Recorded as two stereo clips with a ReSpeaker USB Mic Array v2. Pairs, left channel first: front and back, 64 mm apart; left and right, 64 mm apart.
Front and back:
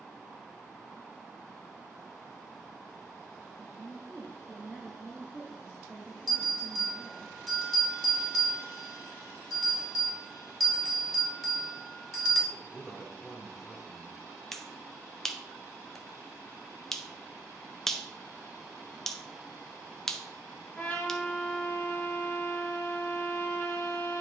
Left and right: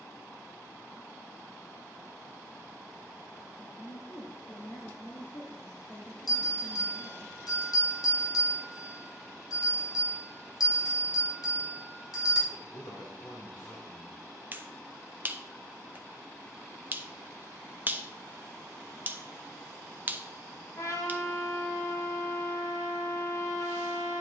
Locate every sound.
3.6 s a woman speaking: 110° left, 1.7 m
6.3 s a bell: 85° left, 2.5 m
12.5 s a man speaking: 75° left, 2 m
14.5 s a finger snap: 80° right, 0.7 m
20.8 s a trumpet: 70° left, 2.5 m